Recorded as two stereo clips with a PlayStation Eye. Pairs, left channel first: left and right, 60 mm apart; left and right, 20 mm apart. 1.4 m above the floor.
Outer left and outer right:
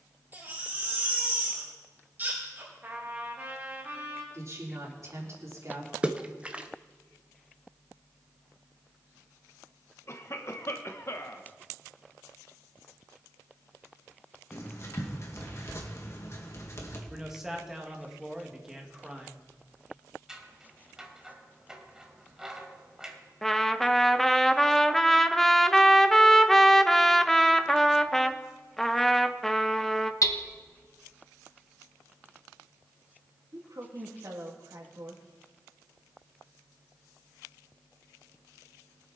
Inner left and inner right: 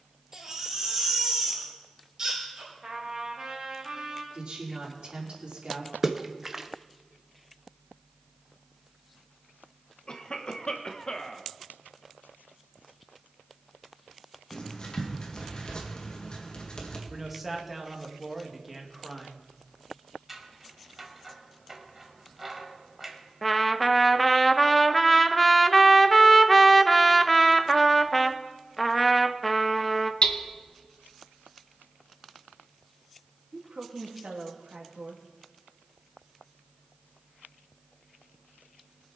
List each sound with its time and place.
0.3 s a baby crying: 25° right (ahead or behind), 5.5 m
2.8 s a trumpet: 30° right (ahead or behind), 2.5 m
4.3 s a woman speaking: 55° right (ahead or behind), 4 m
6.0 s a splash: 20° right (ahead or behind), 0.8 m
10.1 s a cough: 45° left (ahead or behind), 1.4 m
14.5 s writing: 45° left (ahead or behind), 2 m
17.1 s a man speaking: 5° right (ahead or behind), 1.8 m
20.3 s scissors: 10° right (ahead or behind), 1.5 m
23.4 s a trumpet: 5° left (ahead or behind), 0.5 m
30.2 s hammering: 60° left (ahead or behind), 1.1 m
33.5 s a woman speaking: 65° right (ahead or behind), 2.5 m